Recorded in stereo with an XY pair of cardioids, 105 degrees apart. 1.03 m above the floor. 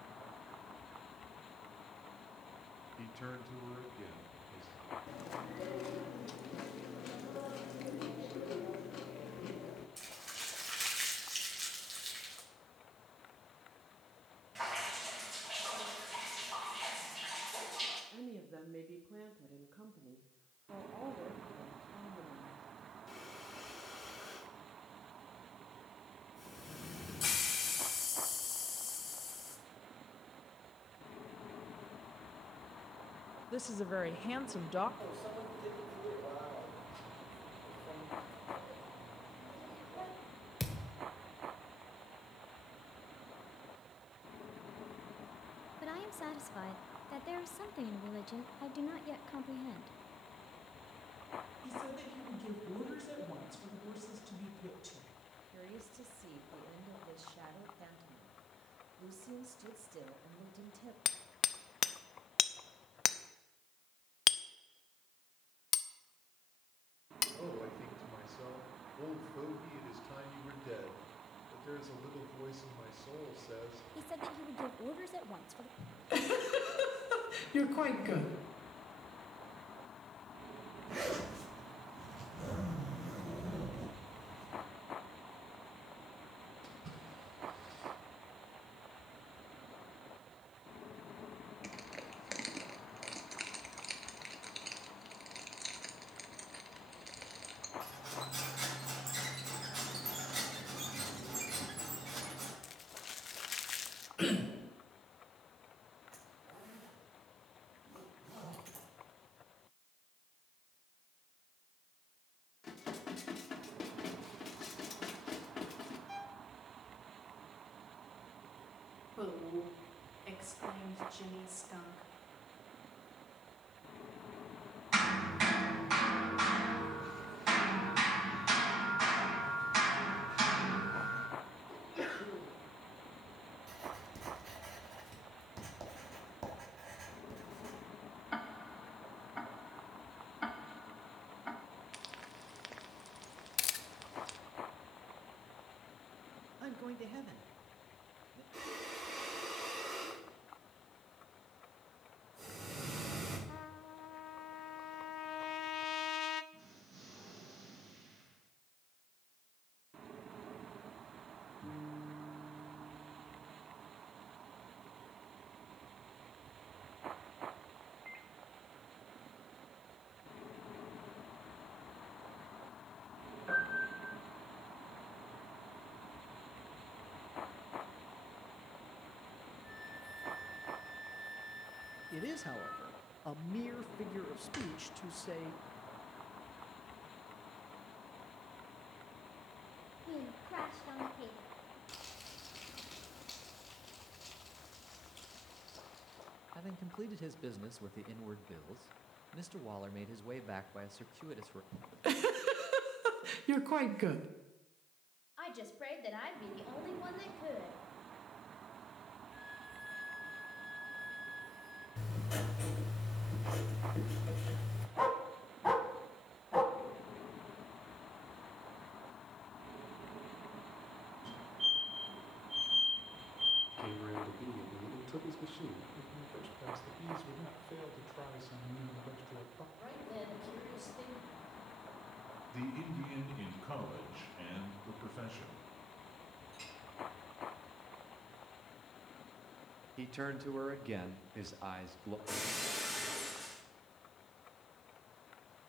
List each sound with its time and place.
3.0 s a man speaking: 25° left, 1.1 m; by 5.0 s 15° right, 3 m
5.1 s chewing: 70° left, 1.1 m
10.0 s crumpling: 25° right, 4 m
14.6 s dripping: 20° right, 5 m
18.1 s a woman speaking: 35° right, 1.5 m
23.1 s breathing: 30° left, 1.6 m
27.2 s a hiss: 50° left, 2.0 m
33.5 s a woman speaking: 20° left, 0.6 m
35.0 s a microwave: 30° right, 3.5 m
40.6 s a thud: 5° left, 1.7 m
45.8 s a woman speaking: 40° left, 0.7 m
51.6 s a woman speaking: 10° left, 5 m
55.5 s a woman speaking: 65° right, 1.4 m
61.0 s hammering: 50° left, 0.7 m
67.4 s a man speaking: 20° right, 3.5 m
74.0 s a woman speaking: straight ahead, 0.9 m
75.8 s a giggle: 65° left, 1.9 m
80.9 s a zipper: 60° right, 4 m
86.6 s a splash: 45° right, 6.5 m
91.6 s crushing: 15° right, 1.4 m
97.8 s cutlery clinking: 45° right, 5.5 m
102.6 s crumpling: 40° left, 0.8 m
104.2 s throat clearing: 25° left, 3 m
106.1 s a zipper: 45° right, 5.5 m
112.6 s dishes clattering: 40° left, 1.5 m
116.1 s a violin: 20° right, 0.9 m
119.2 s a woman speaking: 25° right, 3 m
124.9 s hammering: 65° right, 7.5 m
131.7 s a sneeze: 5° left, 2.5 m
133.7 s writing: 50° right, 2.5 m
138.3 s ticking: straight ahead, 1.0 m
141.9 s frying: 15° right, 0.7 m
143.6 s a camera shutter: 65° left, 0.7 m
146.6 s a man speaking: 65° right, 1.0 m
148.5 s breathing: 45° right, 6 m
153.5 s a trumpet: 60° left, 0.6 m
156.5 s an explosion: 60° right, 7.5 m
161.6 s a guitar: 50° right, 7.5 m
168.1 s a microwave: 20° right, 0.9 m
173.5 s a piano: 15° right, 5 m
179.6 s a flute: straight ahead, 1.8 m
182.1 s a man speaking: 15° left, 0.6 m
184.5 s snoring: 50° right, 2 m
190.1 s a woman speaking: 65° left, 0.9 m
191.9 s crumpling: 10° left, 3.5 m
196.6 s a man speaking: 20° right, 0.8 m
201.7 s a giggle: 70° right, 0.8 m
205.4 s a woman speaking: 40° left, 2 m
209.3 s a flute: 5° left, 3 m
212.0 s writing: 30° left, 3 m
215.0 s a dog barking: straight ahead, 2.5 m
221.2 s a fire alarm: 60° right, 6 m
223.7 s a man speaking: 10° right, 2.5 m
226.1 s a man speaking: 20° right, 3.5 m
229.8 s a woman speaking: 5° left, 5.5 m
232.5 s a man speaking: 30° right, 3.5 m
236.5 s a clink: 40° right, 5.5 m
240.0 s a man speaking: 30° right, 1.3 m
242.3 s breaking glass: straight ahead, 4.5 m